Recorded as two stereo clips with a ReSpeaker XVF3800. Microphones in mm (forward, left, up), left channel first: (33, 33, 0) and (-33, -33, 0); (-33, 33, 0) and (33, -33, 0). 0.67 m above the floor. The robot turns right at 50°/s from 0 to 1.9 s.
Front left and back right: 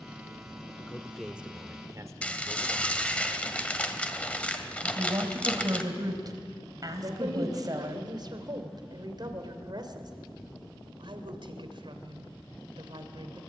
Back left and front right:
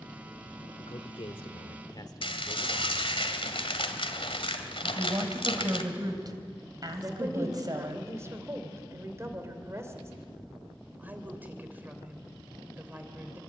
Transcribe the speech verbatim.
Good gazing, casting a wisdom. If you want to procure the root, ask a good seller. Release her hold and redouble her caresses. I will take it from the white rainbow.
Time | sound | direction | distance
0.8 | a man speaking | 115° left | 1.7 m
2.2 | dishes clattering | 120° left | 2 m
4.8 | a woman speaking | 90° right | 3 m
7.0 | a woman speaking | 105° right | 3 m
11.0 | a woman speaking | 115° right | 3 m